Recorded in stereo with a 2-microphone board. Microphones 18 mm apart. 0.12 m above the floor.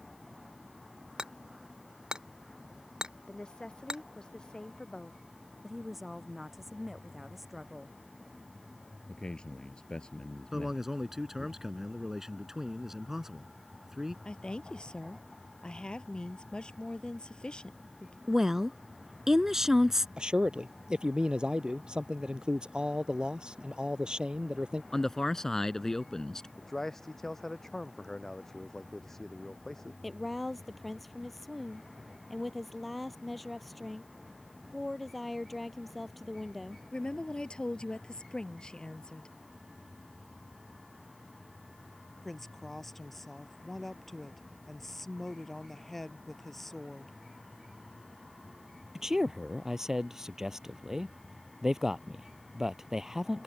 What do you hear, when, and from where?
1.2 s hammering: 50° right (ahead or behind)
3.3 s a woman speaking: 50° left (ahead or behind)
5.6 s a woman speaking: 10° right (ahead or behind)
9.1 s a man speaking: 55° left (ahead or behind)
10.5 s a man speaking: 20° right (ahead or behind)
14.2 s a woman speaking: 60° left (ahead or behind)
18.3 s a woman speaking: 25° right (ahead or behind)
20.2 s a man speaking: 55° right (ahead or behind)
24.9 s a man speaking: 30° left (ahead or behind)
26.6 s a man speaking: 20° left (ahead or behind)
30.0 s a woman speaking: 5° left (ahead or behind)
36.9 s a woman speaking: 55° left (ahead or behind)
42.2 s a woman speaking: 10° left (ahead or behind)
49.0 s a man speaking: 25° right (ahead or behind)